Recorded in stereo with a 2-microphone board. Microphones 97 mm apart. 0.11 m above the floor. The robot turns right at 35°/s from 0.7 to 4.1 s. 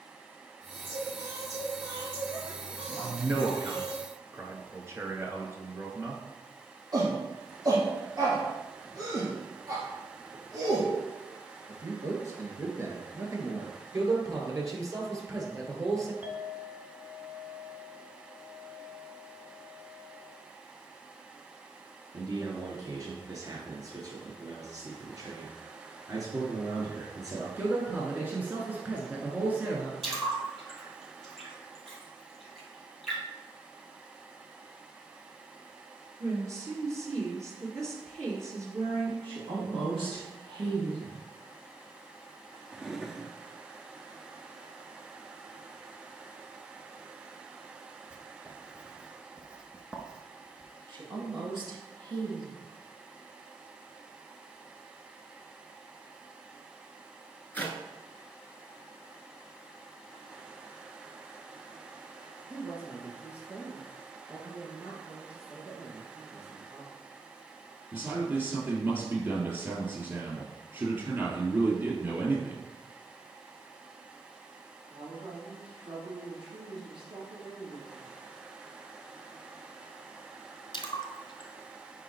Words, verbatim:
No account, cried Pulcheria out in Rovna. Oh, oh, ah, ah, oh. A few books and good then, nothing more. Fyodor Pavlovich himself was present at the whole ceremony. Indeed, on one occasion, this happened in Switzerland when I was asleep in the train. I had spoken around her and said, Fyodor Pavlovich himself was present at the whole ceremony. One soon sees that this pace is where she almost hated him. She almost hated him. He wasn't his friend, but he did not want to say that when he wasn't wrong. Decidedly, something must be done to silence this animal, should it turn out he really did know anything.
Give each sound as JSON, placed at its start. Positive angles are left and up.
{"t": 0.8, "sound": "singing", "azimuth_deg": -160, "distance_m": 3.0}
{"t": 3.0, "sound": "a man speaking", "side_deg": -20, "distance_m": 1.2}
{"t": 6.9, "sound": "a shout", "side_deg": -40, "distance_m": 3.0}
{"t": 11.7, "sound": "a man speaking", "side_deg": -30, "distance_m": 1.6}
{"t": 13.9, "sound": "a man speaking", "side_deg": -35, "distance_m": 1.7}
{"t": 16.2, "sound": "a clink", "side_deg": -20, "distance_m": 0.7}
{"t": 22.1, "sound": "a man speaking", "side_deg": -35, "distance_m": 1.5}
{"t": 27.6, "sound": "a man speaking", "side_deg": -20, "distance_m": 1.1}
{"t": 30.0, "sound": "a splash", "side_deg": 5, "distance_m": 2.5}
{"t": 36.2, "sound": "a woman speaking", "side_deg": -30, "distance_m": 1.8}
{"t": 39.2, "sound": "a woman speaking", "side_deg": -60, "distance_m": 3.0}
{"t": 42.7, "sound": "a drawer", "side_deg": 0, "distance_m": 0.6}
{"t": 48.1, "sound": "writing", "side_deg": -10, "distance_m": 0.7}
{"t": 50.9, "sound": "a woman speaking", "side_deg": -55, "distance_m": 1.9}
{"t": 57.6, "sound": "a clap", "side_deg": 20, "distance_m": 0.9}
{"t": 62.5, "sound": "a woman speaking", "side_deg": -15, "distance_m": 2.0}
{"t": 67.9, "sound": "a man speaking", "side_deg": -25, "distance_m": 2.5}
{"t": 74.9, "sound": "a woman speaking", "side_deg": -65, "distance_m": 3.0}
{"t": 80.7, "sound": "a splash", "side_deg": 55, "distance_m": 0.9}